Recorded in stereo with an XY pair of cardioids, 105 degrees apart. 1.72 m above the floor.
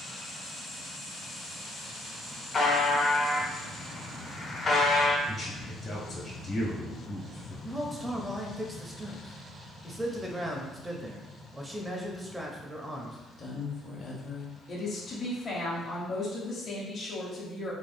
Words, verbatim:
Old Starboy fixed the stirrups. He slid to the ground and stood there, while she measured the straps with her arms. Done forever. It is to be found on most of the sandy shores of Europe.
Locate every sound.
2.5 s a buzzer: 40° left, 0.8 m
5.3 s a man speaking: 35° left, 1.4 m
7.6 s a man speaking: 15° right, 0.5 m
13.4 s a woman speaking: 45° left, 1.0 m
14.7 s a woman speaking: 40° left, 1.1 m